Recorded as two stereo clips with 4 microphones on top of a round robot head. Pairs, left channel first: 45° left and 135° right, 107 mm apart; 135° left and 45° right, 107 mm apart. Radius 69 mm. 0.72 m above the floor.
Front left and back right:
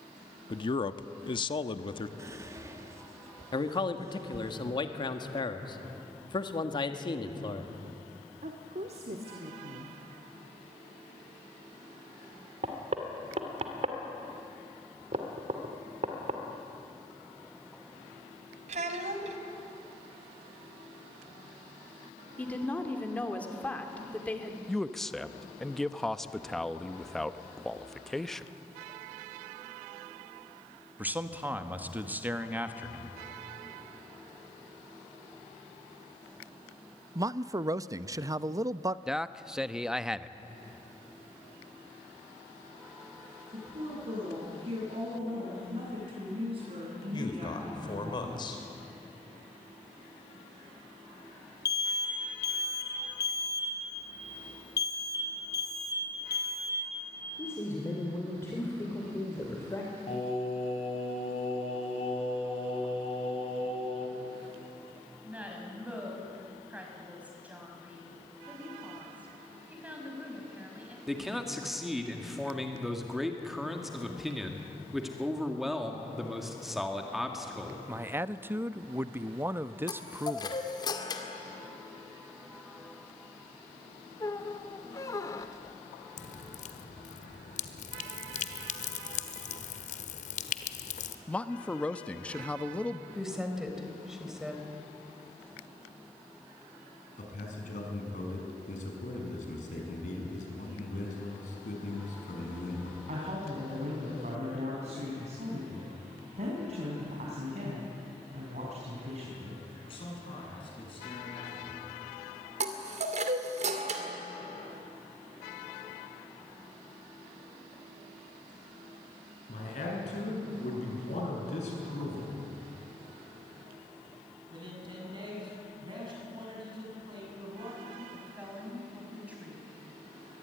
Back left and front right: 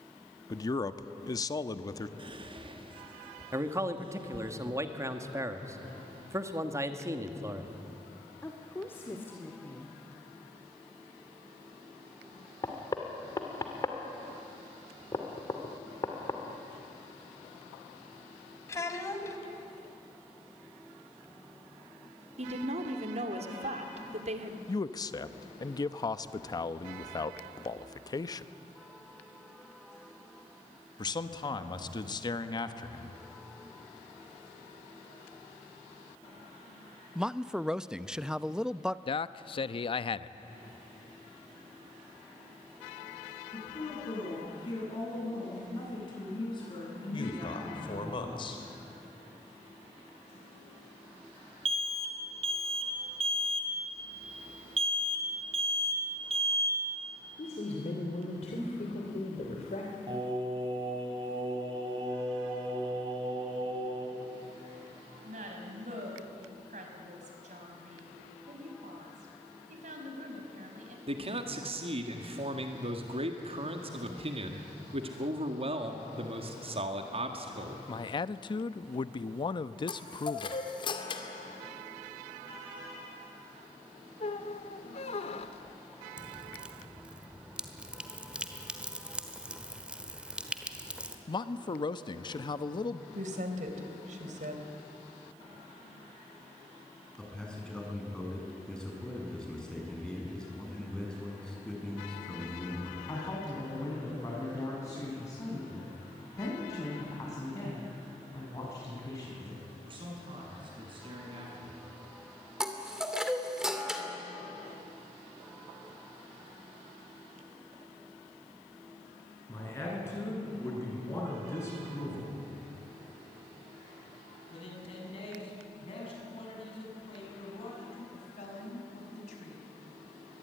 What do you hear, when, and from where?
0.5 s a man speaking: 85° left, 0.9 m
2.2 s whispering: 75° right, 1.2 m
3.5 s a man speaking: 15° left, 1.7 m
8.4 s a woman speaking: 155° right, 1.9 m
12.6 s knocking: 165° right, 2.5 m
18.7 s a child speaking: 160° right, 3.5 m
22.4 s a woman speaking: 30° right, 2.5 m
24.7 s a man speaking: 130° left, 0.8 m
31.0 s a man speaking: 155° left, 1.4 m
37.1 s a man speaking: 125° right, 0.6 m
39.1 s a man speaking: 140° left, 0.7 m
43.5 s a woman speaking: 175° right, 9.5 m
47.1 s a man speaking: 95° left, 4 m
51.6 s an alarm: 15° right, 2.5 m
57.4 s a man speaking: 110° left, 3 m
60.1 s singing: 5° left, 4.5 m
65.2 s a woman speaking: 60° right, 5.5 m
71.1 s a man speaking: 50° right, 1.9 m
77.9 s a man speaking: 160° left, 0.7 m
79.9 s a chime: 95° left, 2 m
84.2 s a squeak: 105° left, 1.3 m
86.2 s dripping: 35° left, 1.3 m
91.3 s a man speaking: 120° left, 1.0 m
93.2 s a woman speaking: 50° right, 3.5 m
97.2 s a man speaking: 55° left, 6 m
103.1 s a woman speaking: 160° right, 5 m
109.8 s a man speaking: straight ahead, 8 m
112.6 s a chime: 130° right, 2.5 m
119.5 s a man speaking: 70° left, 7.5 m
124.5 s a man speaking: 175° left, 7.5 m
128.1 s a woman speaking: 145° left, 5.5 m